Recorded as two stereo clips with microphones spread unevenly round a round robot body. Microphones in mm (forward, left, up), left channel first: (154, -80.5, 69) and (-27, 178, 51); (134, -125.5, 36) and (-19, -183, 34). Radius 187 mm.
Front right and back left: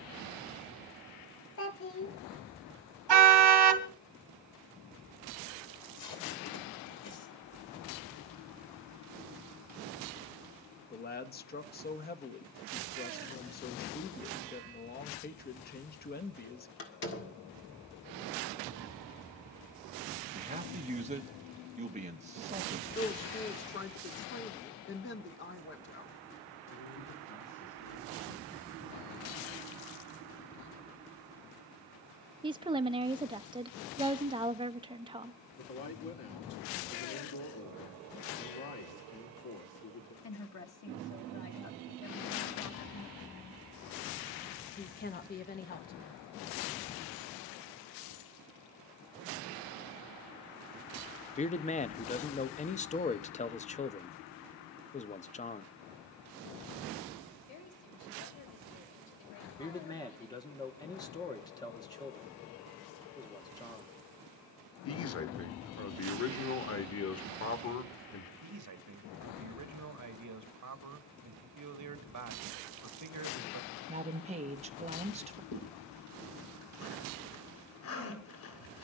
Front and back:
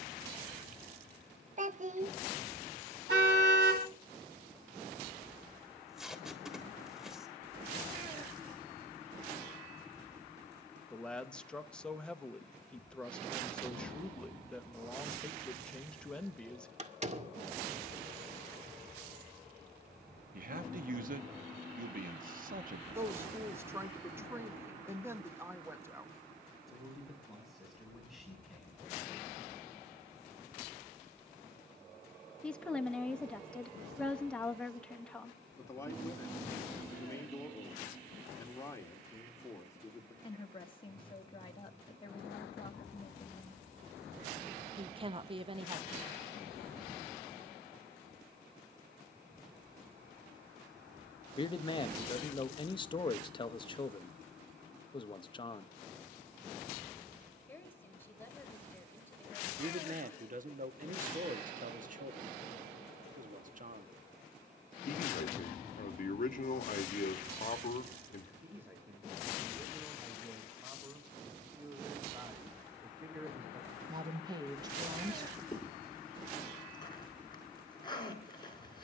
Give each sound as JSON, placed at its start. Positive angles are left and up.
{"t": 1.6, "sound": "a child speaking", "azimuth_deg": -110, "distance_m": 0.9}
{"t": 3.1, "sound": "a car horn", "azimuth_deg": 150, "distance_m": 2.5}
{"t": 5.7, "sound": "tape being pulled", "azimuth_deg": -70, "distance_m": 3.5}
{"t": 10.9, "sound": "a man speaking", "azimuth_deg": -60, "distance_m": 0.9}
{"t": 16.8, "sound": "a door slam", "azimuth_deg": -115, "distance_m": 1.8}
{"t": 20.3, "sound": "a man speaking", "azimuth_deg": -170, "distance_m": 0.9}
{"t": 22.9, "sound": "a woman speaking", "azimuth_deg": -90, "distance_m": 1.2}
{"t": 26.7, "sound": "a man speaking", "azimuth_deg": -70, "distance_m": 6.0}
{"t": 32.4, "sound": "a woman speaking", "azimuth_deg": 95, "distance_m": 0.6}
{"t": 35.6, "sound": "a man speaking", "azimuth_deg": -50, "distance_m": 2.5}
{"t": 40.2, "sound": "a woman speaking", "azimuth_deg": -35, "distance_m": 1.5}
{"t": 44.8, "sound": "a woman speaking", "azimuth_deg": -110, "distance_m": 0.6}
{"t": 51.4, "sound": "a man speaking", "azimuth_deg": 0, "distance_m": 0.7}
{"t": 57.5, "sound": "a woman speaking", "azimuth_deg": -55, "distance_m": 3.5}
{"t": 59.6, "sound": "a man speaking", "azimuth_deg": -135, "distance_m": 1.2}
{"t": 64.8, "sound": "a man speaking", "azimuth_deg": -10, "distance_m": 1.3}
{"t": 68.4, "sound": "a man speaking", "azimuth_deg": 120, "distance_m": 1.5}
{"t": 73.9, "sound": "a woman speaking", "azimuth_deg": 165, "distance_m": 0.9}
{"t": 75.5, "sound": "a zipper", "azimuth_deg": -40, "distance_m": 6.0}